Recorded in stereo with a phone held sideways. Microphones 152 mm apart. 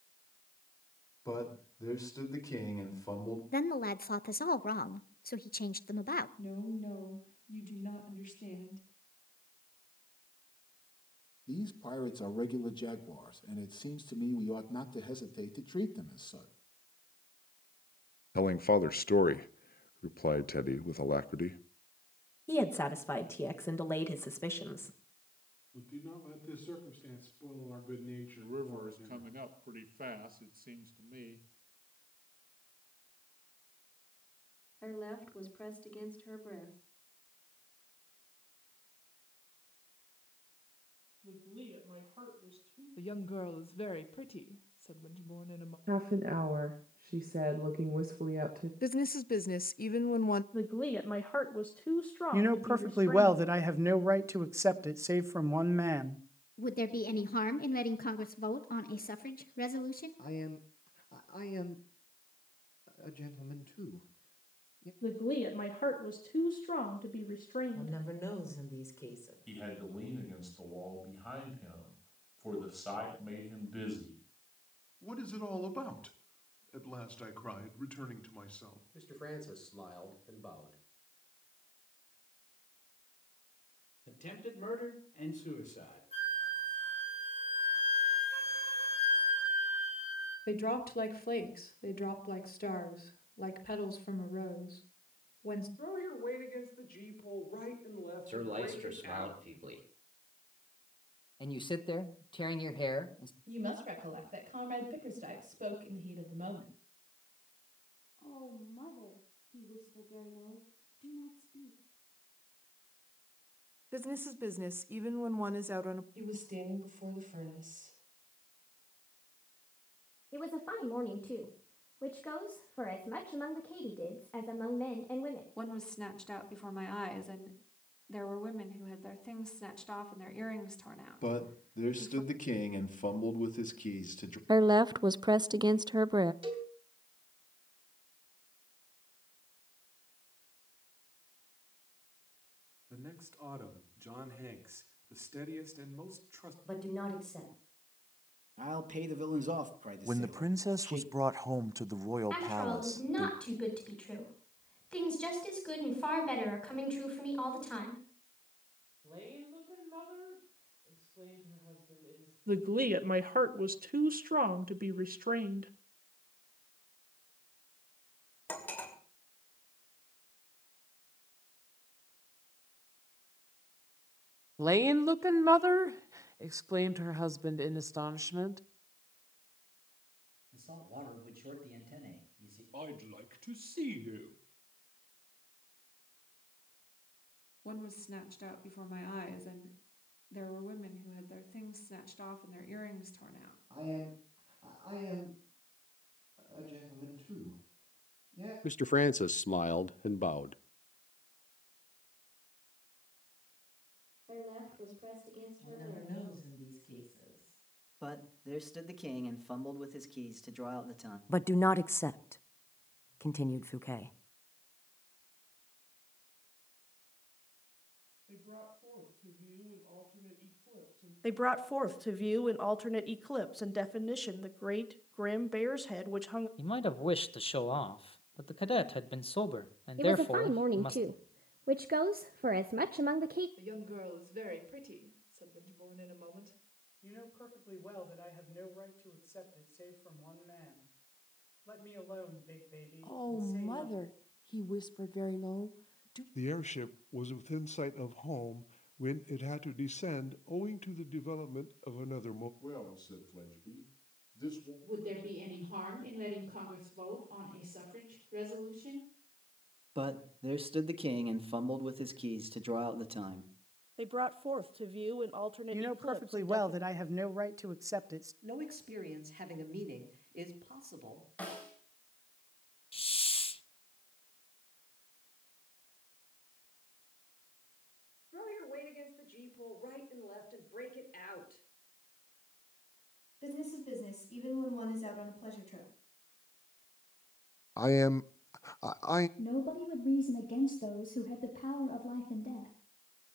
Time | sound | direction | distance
1.2 | a man speaking | 25° left (ahead or behind) | 4 m
3.5 | a woman speaking | 80° left | 0.7 m
6.4 | a woman speaking | 60° left (ahead or behind) | 3 m
11.5 | a man speaking | 30° left (ahead or behind) | 1.7 m
18.4 | a man speaking | 85° left | 0.7 m
22.5 | a woman speaking | 15° left (ahead or behind) | 1.4 m
25.7 | a man speaking | 10° left (ahead or behind) | 3 m
28.4 | a man speaking | 70° right (ahead or behind) | 1.7 m
34.8 | a woman speaking | 10° left (ahead or behind) | 3.5 m
41.2 | a woman speaking | 35° right (ahead or behind) | 8.5 m
43.0 | a woman speaking | 40° left (ahead or behind) | 0.9 m
45.9 | a woman speaking | 75° right (ahead or behind) | 1.4 m
48.8 | a woman speaking | 75° left (ahead or behind) | 0.5 m
50.5 | a woman speaking | 10° left (ahead or behind) | 1.3 m
52.3 | a man speaking | 20° right (ahead or behind) | 1.0 m
56.6 | a woman speaking | 75° left (ahead or behind) | 1.1 m
60.2 | a man speaking | 70° left (ahead or behind) | 1.1 m
65.0 | a woman speaking | 65° left (ahead or behind) | 1.7 m
67.7 | a woman speaking | 20° left (ahead or behind) | 5 m
69.5 | a man speaking | centre (ahead or behind) | 8 m
75.0 | a man speaking | 10° left (ahead or behind) | 3 m
78.9 | a man speaking | 5° left (ahead or behind) | 6.5 m
84.1 | a man speaking | 55° left (ahead or behind) | 5 m
86.1 | a flute | 45° left (ahead or behind) | 5 m
90.5 | a woman speaking | 85° left | 3 m
95.8 | a woman speaking | 85° left | 4.5 m
98.3 | a man speaking | 55° right (ahead or behind) | 3.5 m
101.4 | a man speaking | 35° left (ahead or behind) | 1.3 m
103.5 | a woman speaking | 65° right (ahead or behind) | 7 m
108.2 | a woman speaking | 40° left (ahead or behind) | 3 m
113.9 | a woman speaking | 15° right (ahead or behind) | 1.0 m
116.2 | a woman speaking | 60° right (ahead or behind) | 5.5 m
120.3 | a woman speaking | 10° left (ahead or behind) | 2 m
125.6 | a woman speaking | 5° left (ahead or behind) | 3 m
131.2 | a man speaking | 55° left (ahead or behind) | 1.9 m
134.5 | a woman speaking | 30° right (ahead or behind) | 0.6 m
136.4 | a cowbell | 35° right (ahead or behind) | 3 m
142.9 | a man speaking | 20° right (ahead or behind) | 3 m
146.7 | a woman speaking | 5° left (ahead or behind) | 6.5 m
148.6 | a man speaking | 55° right (ahead or behind) | 1.9 m
150.1 | a man speaking | 20° right (ahead or behind) | 0.5 m
152.3 | a woman speaking | 5° left (ahead or behind) | 7 m
159.0 | a woman speaking | 25° right (ahead or behind) | 6 m
162.5 | a woman speaking | 70° right (ahead or behind) | 1.0 m
168.5 | cutlery clinking | 10° left (ahead or behind) | 2.5 m
174.6 | a woman speaking | 20° right (ahead or behind) | 0.7 m
180.5 | a man speaking | 80° right | 7.5 m
182.7 | a man speaking | 75° right (ahead or behind) | 2.5 m
187.7 | a woman speaking | 85° left | 3 m
193.7 | a man speaking | 30° right (ahead or behind) | 8.5 m
198.6 | a man speaking | 55° left (ahead or behind) | 0.5 m
204.3 | a woman speaking | 45° right (ahead or behind) | 5 m
205.6 | a woman speaking | 80° left | 9.5 m
208.0 | a man speaking | centre (ahead or behind) | 1.9 m
211.3 | a woman speaking | 15° left (ahead or behind) | 0.6 m
218.3 | a woman speaking | 65° right (ahead or behind) | 7.5 m
221.2 | a woman speaking | centre (ahead or behind) | 1.2 m
226.6 | a man speaking | 40° left (ahead or behind) | 1.0 m
230.0 | a woman speaking | 80° right | 0.6 m
233.6 | a woman speaking | 80° right | 3.5 m
237.0 | a man speaking | 15° left (ahead or behind) | 6 m
243.0 | a woman speaking | 30° left (ahead or behind) | 1.3 m
246.3 | a man speaking | 50° left (ahead or behind) | 0.7 m
252.6 | a man speaking | 25° left (ahead or behind) | 6.5 m
254.8 | a woman speaking | 75° right (ahead or behind) | 4.5 m
259.9 | a man speaking | 40° right (ahead or behind) | 1.4 m
264.0 | a woman speaking | 40° right (ahead or behind) | 0.6 m
265.7 | a man speaking | 20° right (ahead or behind) | 0.7 m
268.4 | a man speaking | 90° right | 3 m
271.4 | a snare drum | 10° left (ahead or behind) | 7 m
272.9 | a hiss | 40° left (ahead or behind) | 0.5 m
278.3 | a woman speaking | 80° left | 4.5 m
283.4 | a woman speaking | 50° left (ahead or behind) | 9 m
287.8 | a man speaking | 20° left (ahead or behind) | 0.5 m
289.4 | a woman speaking | 60° left (ahead or behind) | 2.5 m